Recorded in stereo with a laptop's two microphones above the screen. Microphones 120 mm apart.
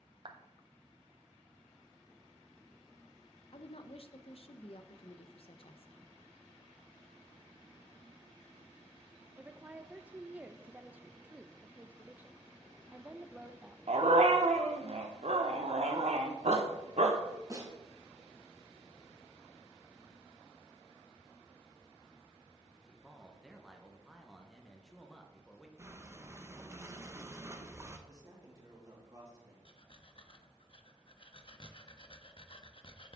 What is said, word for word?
I do not wish that there should be opportunity for such asking. It required thirteen years to demonstrate the truth of his prediction, and then the blow fell. Involved, they're liable to pile on him and chew him up before we... The snapping turtle went across him.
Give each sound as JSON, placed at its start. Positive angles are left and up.
{"t": 0.2, "sound": "a clap", "side_deg": -40, "distance_m": 0.7}
{"t": 3.5, "sound": "a woman speaking", "side_deg": 55, "distance_m": 0.6}
{"t": 9.4, "sound": "a woman speaking", "side_deg": -15, "distance_m": 0.6}
{"t": 13.9, "sound": "a dog barking", "side_deg": -65, "distance_m": 0.9}
{"t": 17.5, "sound": "a snare drum", "side_deg": -30, "distance_m": 2.5}
{"t": 22.8, "sound": "a man speaking", "side_deg": 0, "distance_m": 0.8}
{"t": 25.8, "sound": "breathing", "side_deg": -25, "distance_m": 0.9}
{"t": 28.1, "sound": "a man speaking", "side_deg": -30, "distance_m": 1.8}
{"t": 29.6, "sound": "breathing", "side_deg": 45, "distance_m": 0.6}